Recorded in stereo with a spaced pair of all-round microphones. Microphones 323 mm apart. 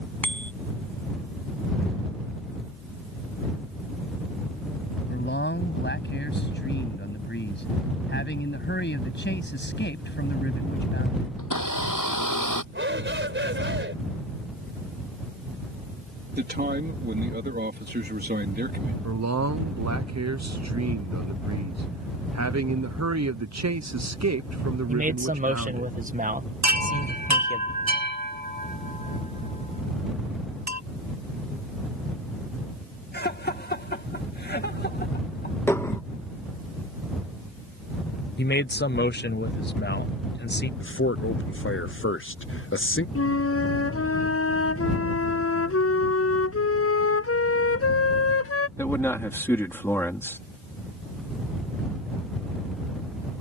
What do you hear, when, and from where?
0.2 s a bicycle bell: 5° left (ahead or behind)
5.1 s a man speaking: 35° left (ahead or behind)
11.4 s a blender: 70° left (ahead or behind)
12.7 s a shout: 35° right (ahead or behind)
16.4 s a man speaking: 30° right (ahead or behind)
19.0 s a man speaking: 55° right (ahead or behind)
24.9 s a man speaking: 25° right (ahead or behind)
26.6 s a chime: 55° right (ahead or behind)
33.1 s laughter: 30° left (ahead or behind)
35.7 s dishes clattering: 5° left (ahead or behind)
38.4 s a man speaking: 30° left (ahead or behind)
40.8 s a man speaking: 40° left (ahead or behind)
43.1 s a flute: 45° left (ahead or behind)
48.8 s a man speaking: 5° left (ahead or behind)